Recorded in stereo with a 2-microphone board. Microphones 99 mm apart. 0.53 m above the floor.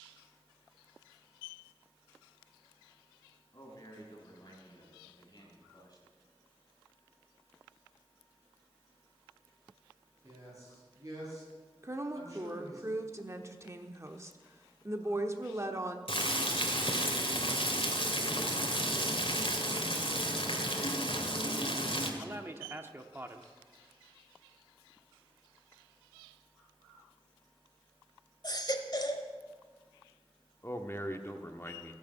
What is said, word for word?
Oh, Mary, you'll remind me of the beginning question. Yes. Yes. Colonel McClure proved an entertaining host, and the boys were led on. Allow me to ask your pardon. Oh, Mary, don't remind me.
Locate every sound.
3.5 s a man speaking: 35° left (ahead or behind), 5 m; by 6.1 s 45° left (ahead or behind), 4.5 m
10.2 s a man speaking: 35° right (ahead or behind), 8.5 m
11.8 s a woman speaking: 30° right (ahead or behind), 0.9 m
16.1 s boiling: 65° left (ahead or behind), 1.9 m
22.2 s a man speaking: 25° right (ahead or behind), 1.0 m
28.4 s a baby crying: 50° left (ahead or behind), 1.4 m
30.6 s a man speaking: 25° left (ahead or behind), 1.1 m